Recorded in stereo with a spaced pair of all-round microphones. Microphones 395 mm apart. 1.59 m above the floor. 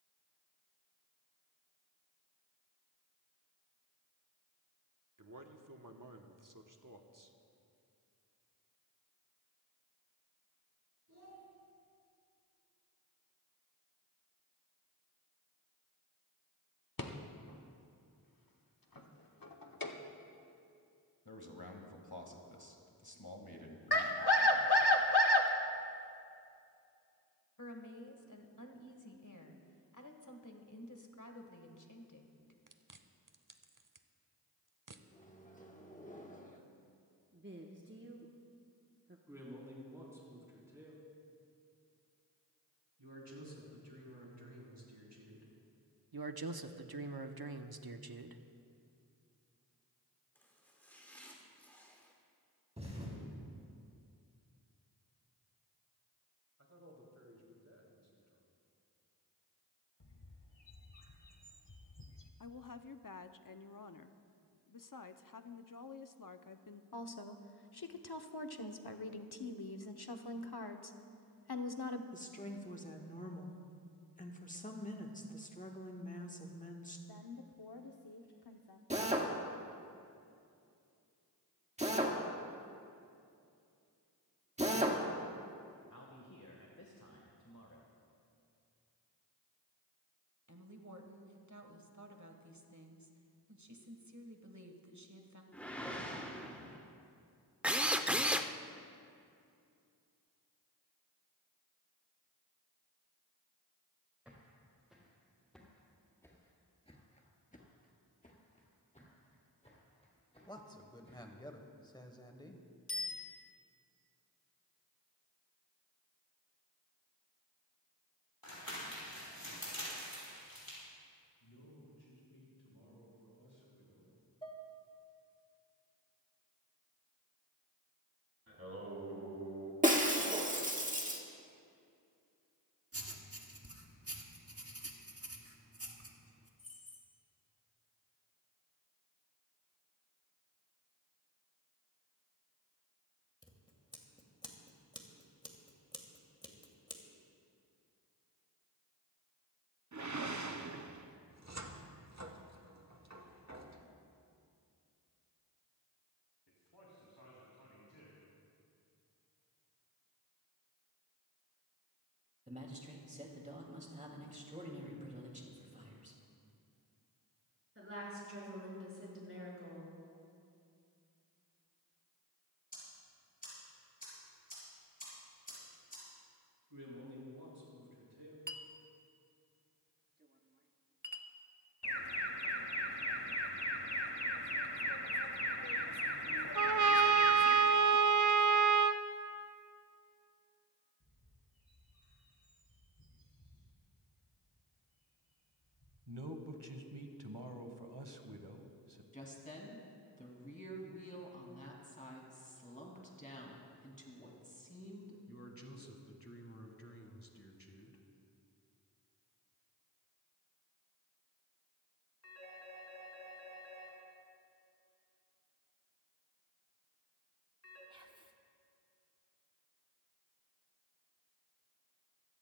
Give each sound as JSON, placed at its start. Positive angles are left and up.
{"t": 5.2, "sound": "a man speaking", "side_deg": -50, "distance_m": 1.0}
{"t": 11.1, "sound": "a child speaking", "side_deg": -50, "distance_m": 5.5}
{"t": 17.0, "sound": "a rattle", "side_deg": 55, "distance_m": 1.0}
{"t": 21.2, "sound": "a man speaking", "side_deg": 65, "distance_m": 1.8}
{"t": 23.9, "sound": "a scream", "side_deg": 70, "distance_m": 1.4}
{"t": 27.6, "sound": "a woman speaking", "side_deg": 45, "distance_m": 1.4}
{"t": 32.7, "sound": "chewing", "side_deg": -50, "distance_m": 0.7}
{"t": 35.1, "sound": "a microwave", "side_deg": 20, "distance_m": 1.0}
{"t": 37.3, "sound": "a woman speaking", "side_deg": -30, "distance_m": 0.9}
{"t": 39.3, "sound": "a man speaking", "side_deg": -5, "distance_m": 3.5}
{"t": 43.0, "sound": "a man speaking", "side_deg": -85, "distance_m": 3.5}
{"t": 46.1, "sound": "a man speaking", "side_deg": -60, "distance_m": 0.7}
{"t": 50.4, "sound": "chopping", "side_deg": 5, "distance_m": 2.0}
{"t": 52.8, "sound": "a thud", "side_deg": -15, "distance_m": 3.5}
{"t": 56.6, "sound": "a man speaking", "side_deg": -40, "distance_m": 2.5}
{"t": 60.0, "sound": "a bird", "side_deg": 80, "distance_m": 1.2}
{"t": 62.4, "sound": "a woman speaking", "side_deg": 50, "distance_m": 0.6}
{"t": 66.9, "sound": "a woman speaking", "side_deg": 65, "distance_m": 0.9}
{"t": 72.1, "sound": "a woman speaking", "side_deg": 20, "distance_m": 1.2}
{"t": 77.1, "sound": "a woman speaking", "side_deg": 65, "distance_m": 0.7}
{"t": 78.9, "sound": "a drill", "side_deg": -15, "distance_m": 1.2}
{"t": 85.9, "sound": "a man speaking", "side_deg": 45, "distance_m": 1.4}
{"t": 90.5, "sound": "a woman speaking", "side_deg": -45, "distance_m": 1.4}
{"t": 95.5, "sound": "a whoosh", "side_deg": 5, "distance_m": 1.7}
{"t": 97.6, "sound": "a drill", "side_deg": -5, "distance_m": 0.5}
{"t": 104.2, "sound": "footsteps", "side_deg": -5, "distance_m": 4.5}
{"t": 110.5, "sound": "a man speaking", "side_deg": 10, "distance_m": 1.0}
{"t": 112.9, "sound": "a bicycle bell", "side_deg": 75, "distance_m": 4.0}
{"t": 118.4, "sound": "crumpling", "side_deg": 55, "distance_m": 6.0}
{"t": 121.4, "sound": "a man speaking", "side_deg": 85, "distance_m": 6.0}
{"t": 124.4, "sound": "dishes clattering", "side_deg": 10, "distance_m": 1.9}
{"t": 128.5, "sound": "singing", "side_deg": -35, "distance_m": 3.0}
{"t": 129.8, "sound": "breaking glass", "side_deg": -20, "distance_m": 1.5}
{"t": 132.9, "sound": "writing", "side_deg": -35, "distance_m": 1.3}
{"t": 136.6, "sound": "keys jangling", "side_deg": 20, "distance_m": 2.5}
{"t": 143.4, "sound": "scissors", "side_deg": 10, "distance_m": 1.4}
{"t": 149.9, "sound": "a whoosh", "side_deg": -45, "distance_m": 0.7}
{"t": 151.3, "sound": "a cupboard door", "side_deg": -40, "distance_m": 1.0}
{"t": 156.5, "sound": "a man speaking", "side_deg": 80, "distance_m": 3.0}
{"t": 162.5, "sound": "a man speaking", "side_deg": -20, "distance_m": 2.5}
{"t": 167.8, "sound": "a woman speaking", "side_deg": -30, "distance_m": 5.5}
{"t": 172.7, "sound": "ticking", "side_deg": 20, "distance_m": 6.0}
{"t": 176.7, "sound": "a man speaking", "side_deg": -65, "distance_m": 6.0}
{"t": 178.5, "sound": "a clink", "side_deg": -25, "distance_m": 0.7}
{"t": 181.8, "sound": "an alarm", "side_deg": 70, "distance_m": 1.3}
{"t": 186.6, "sound": "a trumpet", "side_deg": -45, "distance_m": 0.6}
{"t": 191.0, "sound": "a bird", "side_deg": 55, "distance_m": 6.5}
{"t": 196.1, "sound": "a man speaking", "side_deg": -80, "distance_m": 1.3}
{"t": 199.1, "sound": "a woman speaking", "side_deg": 20, "distance_m": 2.5}
{"t": 205.3, "sound": "a man speaking", "side_deg": 30, "distance_m": 1.5}
{"t": 212.2, "sound": "a phone ringing", "side_deg": 35, "distance_m": 4.0}
{"t": 217.9, "sound": "whispering", "side_deg": -10, "distance_m": 1.0}